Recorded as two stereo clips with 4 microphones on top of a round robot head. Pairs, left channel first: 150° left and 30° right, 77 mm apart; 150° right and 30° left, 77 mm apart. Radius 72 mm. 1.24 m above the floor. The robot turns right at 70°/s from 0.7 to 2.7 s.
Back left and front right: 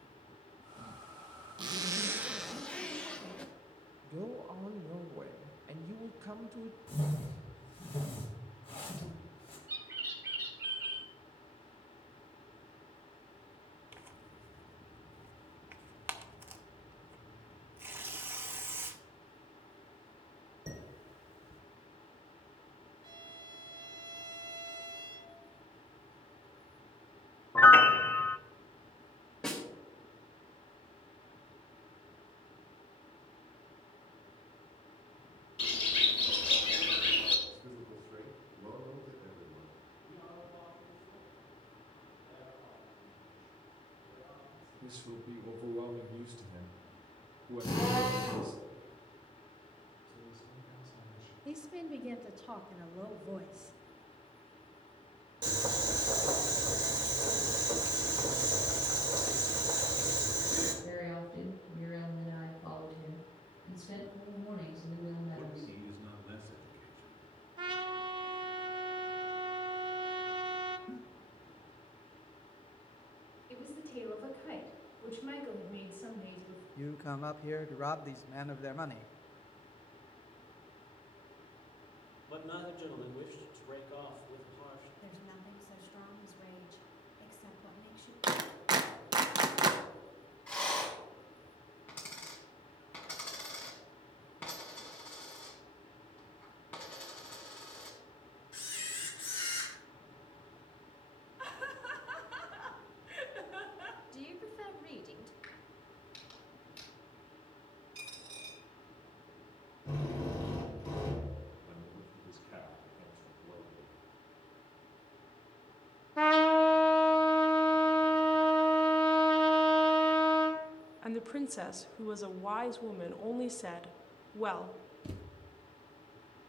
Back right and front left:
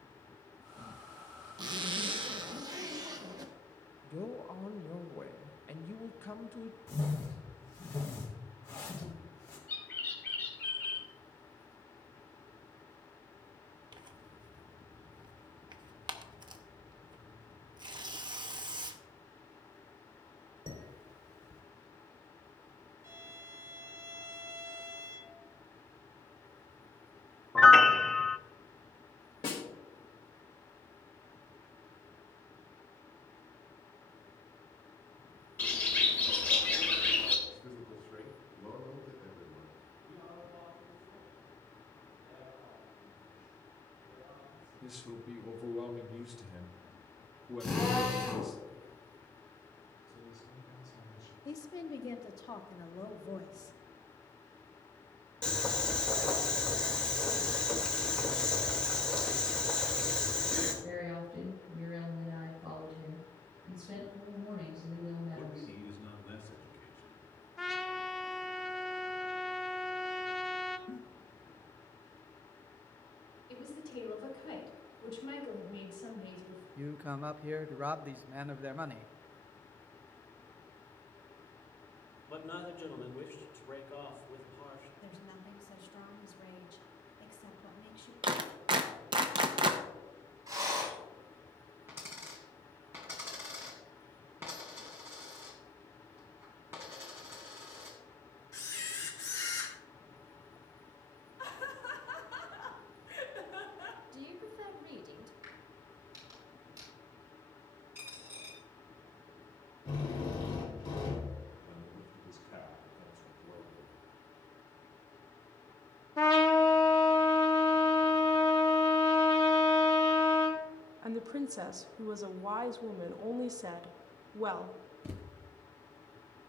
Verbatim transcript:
Go on your way, and you will come to This will be overwhelming news to him. These men began to talk in a low voice. Very often, Muriel and I followed him and spent whole mornings in the Mill Meadows. What we need is not less education. It was the tail of a kite, which Michael had made some days before. You come up here to rob these men of their money. But neither gentleman wished to break off with harsh. There's nothing so strong as rage, except what makes you. Do you prefer reading? And the princess, who was a wise woman, only said, "Well,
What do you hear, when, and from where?
1.6 s a zipper: 5° right, 0.8 m; by 3.5 s 75° left, 0.8 m
4.0 s a man speaking: 85° right, 0.8 m
6.9 s a whoosh: 160° left, 1.9 m
9.7 s a bird: 85° right, 4.5 m
13.9 s tearing paper: 30° left, 0.8 m
20.7 s dishes clattering: 25° left, 3.5 m
23.0 s a violin: 20° right, 0.8 m
27.6 s a piano: 135° left, 0.6 m
29.4 s a snare drum: 130° right, 2.5 m
35.6 s a bird: 145° left, 1.4 m
37.5 s a man speaking: 70° right, 2 m
40.0 s a man speaking: 110° left, 4.5 m
44.8 s a man speaking: 55° right, 1.1 m
47.6 s a drill: 130° left, 6 m
50.1 s a man speaking: 175° left, 6 m
51.5 s a woman speaking: 110° right, 1.2 m
55.4 s boiling: 70° right, 2.5 m
60.8 s a woman speaking: 110° left, 5.5 m
65.3 s a man speaking: 85° right, 2.5 m
67.6 s a trumpet: 55° right, 0.8 m
70.9 s a giggle: 170° right, 1.0 m
73.5 s a woman speaking: 145° right, 5 m
76.8 s a man speaking: 95° left, 0.5 m
82.3 s a man speaking: 155° left, 1.9 m
85.0 s a woman speaking: 170° right, 1.9 m
88.2 s a clap: 5° left, 0.7 m
90.5 s a rattle: 75° left, 5.5 m
91.9 s a dropped coin: 85° left, 1.3 m
98.5 s a camera shutter: 165° left, 1.9 m
101.4 s laughter: 110° right, 2.5 m
104.1 s a woman speaking: 65° left, 1.1 m
105.4 s a crack: 80° left, 5.5 m
108.0 s a dropped coin: 30° right, 4 m
109.8 s a drill: 170° right, 3 m
111.7 s a man speaking: 115° right, 4.5 m
116.2 s a trumpet: 150° right, 0.8 m
121.0 s a woman speaking: 60° left, 0.8 m
125.0 s a thud: 25° right, 0.8 m